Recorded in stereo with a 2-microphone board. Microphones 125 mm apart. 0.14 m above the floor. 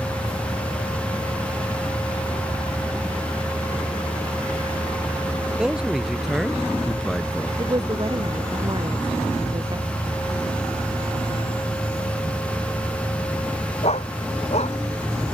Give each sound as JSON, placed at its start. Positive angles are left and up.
{"t": 5.6, "sound": "a man speaking", "side_deg": -5}
{"t": 7.6, "sound": "a woman speaking", "side_deg": -35}
{"t": 13.8, "sound": "a dog barking", "side_deg": 60}